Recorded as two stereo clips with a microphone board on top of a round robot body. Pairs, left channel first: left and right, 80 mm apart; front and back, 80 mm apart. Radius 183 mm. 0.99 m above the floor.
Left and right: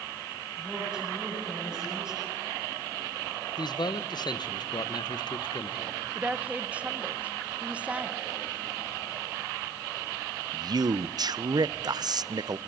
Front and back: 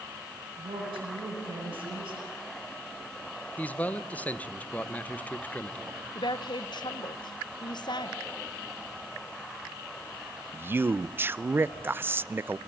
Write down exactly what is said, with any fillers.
What, for instance? His violent dissensions brought matters to extremity. The arcade trembled. He was sad. You tricked us, Nickel.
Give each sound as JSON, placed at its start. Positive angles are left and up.
{"t": 0.6, "sound": "a woman speaking", "azimuth_deg": 180, "distance_m": 9.5}
{"t": 3.6, "sound": "a man speaking", "azimuth_deg": 70, "distance_m": 1.3}
{"t": 6.2, "sound": "a woman speaking", "azimuth_deg": -15, "distance_m": 1.4}
{"t": 10.5, "sound": "a man speaking", "azimuth_deg": -120, "distance_m": 0.7}